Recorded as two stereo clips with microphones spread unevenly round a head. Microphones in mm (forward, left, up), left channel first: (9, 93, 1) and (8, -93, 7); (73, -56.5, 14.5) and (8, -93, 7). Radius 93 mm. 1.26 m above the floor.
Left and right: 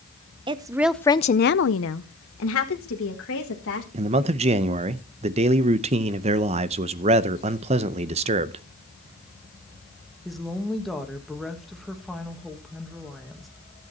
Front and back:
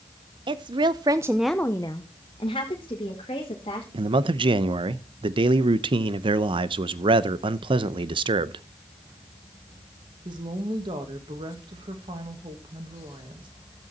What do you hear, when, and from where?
0.5 s a woman speaking: 155° right, 0.8 m; by 3.8 s 70° left, 2.5 m
3.9 s a man speaking: 150° right, 0.6 m
10.2 s a woman speaking: straight behind, 1.8 m